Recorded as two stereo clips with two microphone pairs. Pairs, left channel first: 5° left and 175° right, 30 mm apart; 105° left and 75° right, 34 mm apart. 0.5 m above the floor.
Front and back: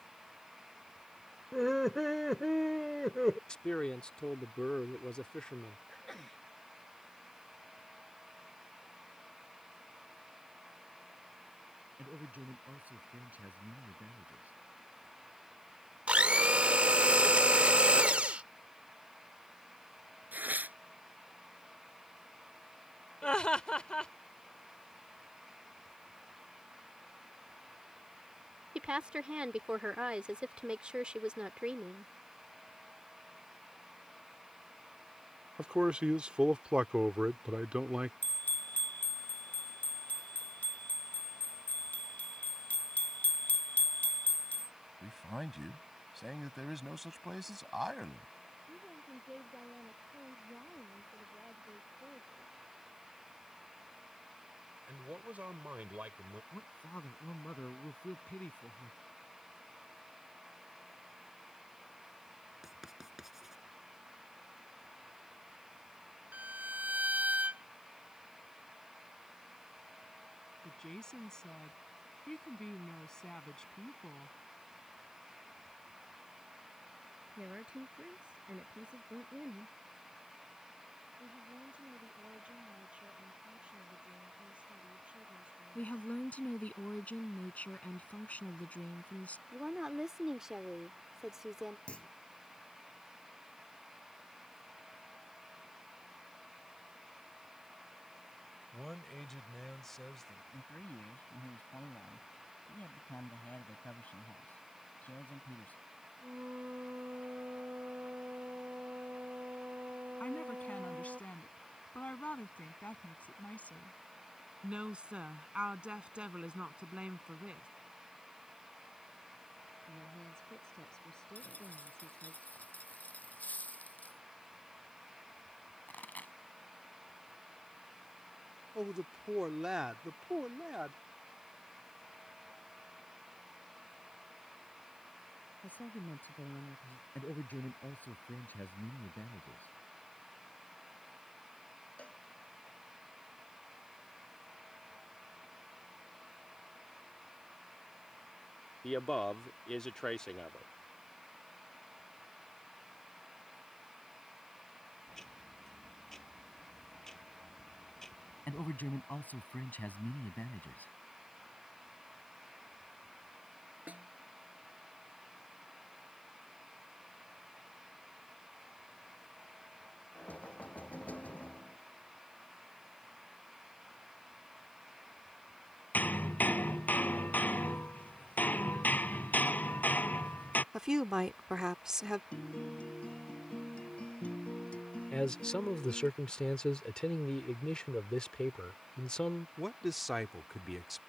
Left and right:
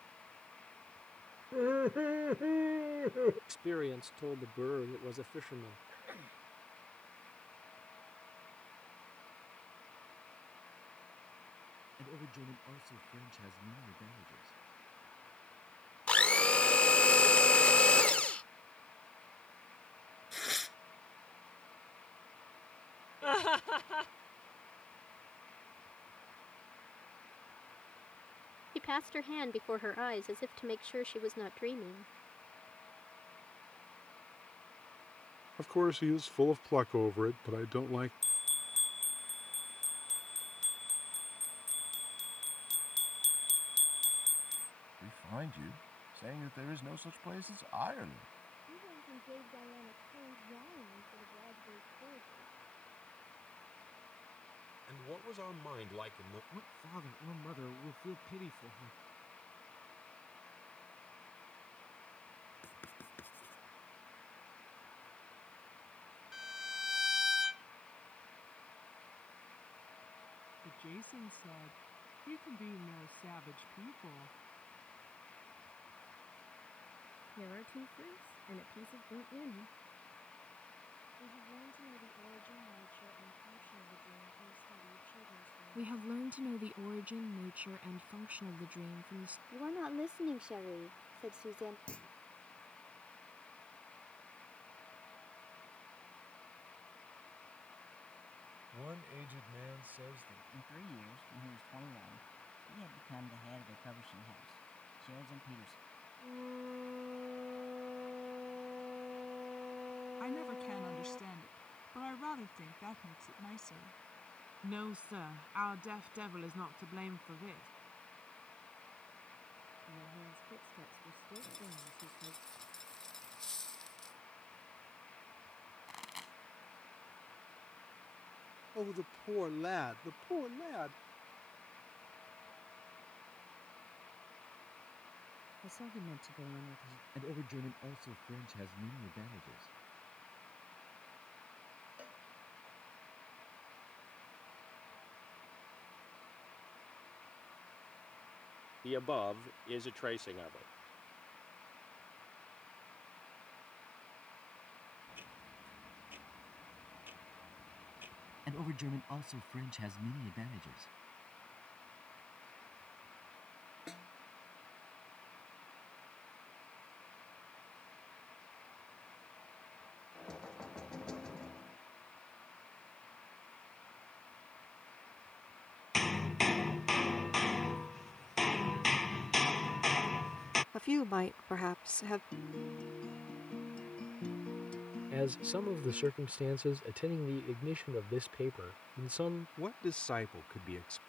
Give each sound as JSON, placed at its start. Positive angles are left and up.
{"t": 1.5, "sound": "laughter", "azimuth_deg": -90}
{"t": 3.5, "sound": "a man speaking", "azimuth_deg": -20}
{"t": 5.9, "sound": "a sneeze", "azimuth_deg": -80}
{"t": 12.0, "sound": "a man speaking", "azimuth_deg": -150}
{"t": 16.1, "sound": "a blender", "azimuth_deg": 150}
{"t": 20.3, "sound": "tearing paper", "azimuth_deg": -165}
{"t": 23.2, "sound": "laughter", "azimuth_deg": 50}
{"t": 28.8, "sound": "a woman speaking", "azimuth_deg": 145}
{"t": 35.6, "sound": "a man speaking", "azimuth_deg": -150}
{"t": 38.2, "sound": "a bell", "azimuth_deg": 20}
{"t": 45.0, "sound": "a man speaking", "azimuth_deg": -95}
{"t": 48.7, "sound": "a woman speaking", "azimuth_deg": -75}
{"t": 54.9, "sound": "a man speaking", "azimuth_deg": -175}
{"t": 56.5, "sound": "a man speaking", "azimuth_deg": 35}
{"t": 62.6, "sound": "writing", "azimuth_deg": 100}
{"t": 66.3, "sound": "a violin", "azimuth_deg": -150}
{"t": 70.6, "sound": "a woman speaking", "azimuth_deg": 70}
{"t": 77.4, "sound": "a woman speaking", "azimuth_deg": 125}
{"t": 81.2, "sound": "a woman speaking", "azimuth_deg": 135}
{"t": 85.8, "sound": "a woman speaking", "azimuth_deg": -35}
{"t": 89.5, "sound": "a woman speaking", "azimuth_deg": -115}
{"t": 91.9, "sound": "a clunk", "azimuth_deg": 50}
{"t": 98.7, "sound": "a man speaking", "azimuth_deg": -75}
{"t": 100.5, "sound": "a man speaking", "azimuth_deg": 20}
{"t": 106.2, "sound": "a flute", "azimuth_deg": -155}
{"t": 110.2, "sound": "a woman speaking", "azimuth_deg": 35}
{"t": 114.6, "sound": "a woman speaking", "azimuth_deg": -125}
{"t": 119.9, "sound": "a woman speaking", "azimuth_deg": -65}
{"t": 121.3, "sound": "a dropped coin", "azimuth_deg": 30}
{"t": 125.9, "sound": "a pop", "azimuth_deg": 10}
{"t": 128.8, "sound": "a man speaking", "azimuth_deg": -140}
{"t": 135.6, "sound": "a woman speaking", "azimuth_deg": 10}
{"t": 137.2, "sound": "a man speaking", "azimuth_deg": -10}
{"t": 142.0, "sound": "a cowbell", "azimuth_deg": -35}
{"t": 148.8, "sound": "a man speaking", "azimuth_deg": 35}
{"t": 155.1, "sound": "ticking", "azimuth_deg": -75}
{"t": 158.5, "sound": "a man speaking", "azimuth_deg": -10}
{"t": 163.9, "sound": "a snare drum", "azimuth_deg": -155}
{"t": 170.2, "sound": "knocking", "azimuth_deg": 35}
{"t": 175.9, "sound": "hammering", "azimuth_deg": 20}
{"t": 180.7, "sound": "a woman speaking", "azimuth_deg": 125}
{"t": 182.3, "sound": "a guitar", "azimuth_deg": 45}
{"t": 185.1, "sound": "a man speaking", "azimuth_deg": -50}
{"t": 189.6, "sound": "a man speaking", "azimuth_deg": 95}